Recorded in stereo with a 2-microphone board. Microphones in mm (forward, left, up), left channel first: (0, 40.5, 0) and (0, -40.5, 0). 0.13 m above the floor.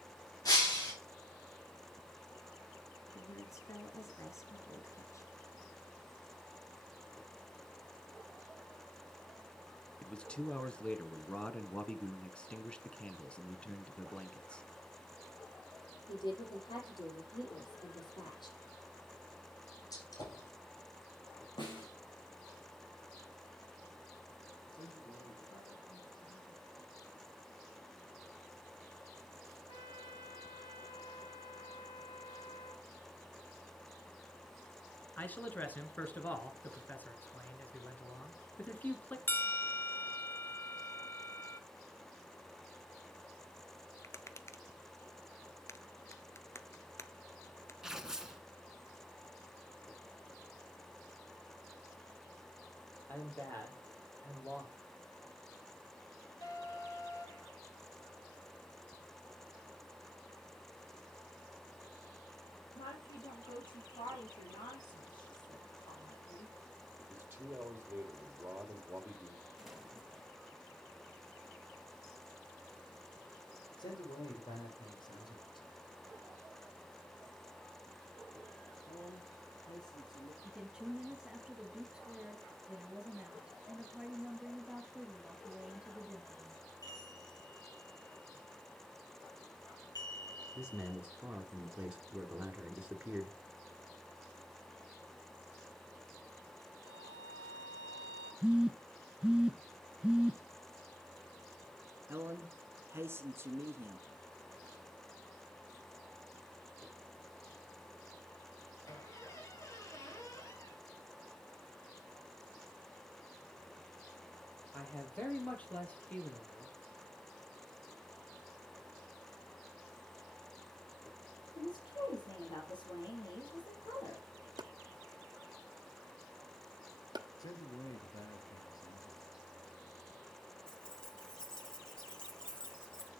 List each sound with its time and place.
0.5 s breaking glass: 50° left (ahead or behind), 3.5 m
3.1 s a woman speaking: 40° left (ahead or behind), 2 m
10.0 s a man speaking: 15° left (ahead or behind), 1.1 m
16.1 s a woman speaking: 70° left (ahead or behind), 5.5 m
19.9 s a gunshot: 50° left (ahead or behind), 8 m
21.6 s a snare drum: 75° left (ahead or behind), 5.5 m
24.7 s a man speaking: 75° left (ahead or behind), 7 m
29.7 s a trumpet: 75° left (ahead or behind), 6 m
35.2 s a man speaking: 20° left (ahead or behind), 1.7 m
39.3 s a bell: 25° left (ahead or behind), 1.0 m
44.0 s tapping: 35° left (ahead or behind), 0.9 m
47.8 s tearing paper: 5° right (ahead or behind), 1.1 m
53.1 s a man speaking: 30° left (ahead or behind), 4.5 m
56.4 s an alarm: 65° left (ahead or behind), 4.5 m
62.8 s a woman speaking: 75° left (ahead or behind), 6 m
67.0 s a man speaking: 25° right (ahead or behind), 3.5 m
69.6 s an explosion: 5° right (ahead or behind), 3.5 m
73.8 s a man speaking: 70° left (ahead or behind), 5.5 m
78.9 s a man speaking: 60° left (ahead or behind), 2.5 m
80.4 s a woman speaking: 10° right (ahead or behind), 3 m
86.8 s a chime: 50° left (ahead or behind), 4.5 m
90.5 s a man speaking: 10° right (ahead or behind), 2 m
96.8 s a violin: 65° left (ahead or behind), 3.5 m
98.4 s a phone buzzing: 10° right (ahead or behind), 1.0 m
102.1 s a man speaking: 35° right (ahead or behind), 1.2 m
108.9 s a squeak: 45° left (ahead or behind), 4 m
114.7 s a man speaking: 15° left (ahead or behind), 3 m
121.5 s a woman speaking: 65° left (ahead or behind), 4.5 m
124.6 s chopping: 65° right (ahead or behind), 1.1 m
127.4 s a man speaking: 55° left (ahead or behind), 2.5 m
130.7 s keys jangling: 10° left (ahead or behind), 3 m